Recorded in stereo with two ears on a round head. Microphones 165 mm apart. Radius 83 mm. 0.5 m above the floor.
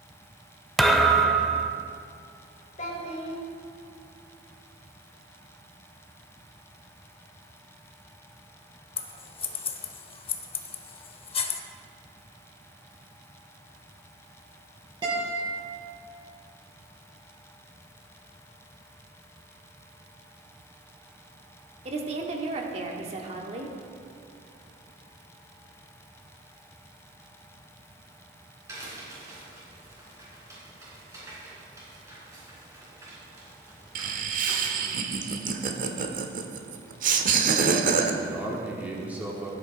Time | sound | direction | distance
0.8 | a thud | centre (ahead or behind) | 0.7 m
2.8 | a child speaking | 40° left (ahead or behind) | 1.7 m
9.0 | scissors | 35° left (ahead or behind) | 0.6 m
15.0 | a guitar | 25° right (ahead or behind) | 3.5 m
21.9 | a woman speaking | 35° right (ahead or behind) | 1.2 m
28.7 | a crack | 20° right (ahead or behind) | 4 m
34.0 | laughter | 50° right (ahead or behind) | 1.1 m
38.2 | a man speaking | 10° right (ahead or behind) | 1.3 m